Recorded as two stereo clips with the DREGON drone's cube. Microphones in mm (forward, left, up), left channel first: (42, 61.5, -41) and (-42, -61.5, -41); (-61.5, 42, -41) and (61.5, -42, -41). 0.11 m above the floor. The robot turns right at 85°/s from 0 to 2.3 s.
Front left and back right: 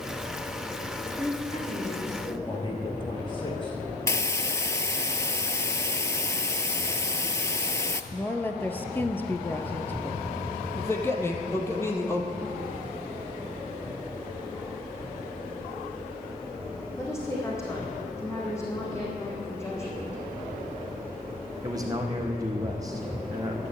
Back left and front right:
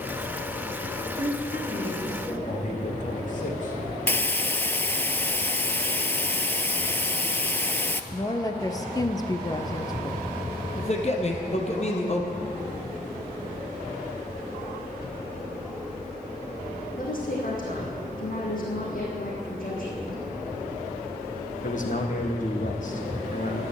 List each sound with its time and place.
1.2 s a woman speaking: 30° right, 5 m; by 2.4 s 65° left, 5 m
2.5 s a man speaking: 115° left, 4 m
4.1 s a hiss: 90° left, 0.6 m
8.1 s a woman speaking: 120° left, 1.1 m
10.8 s a man speaking: 125° left, 2.5 m
17.0 s a woman speaking: 125° left, 3.5 m
21.6 s a man speaking: 170° left, 3 m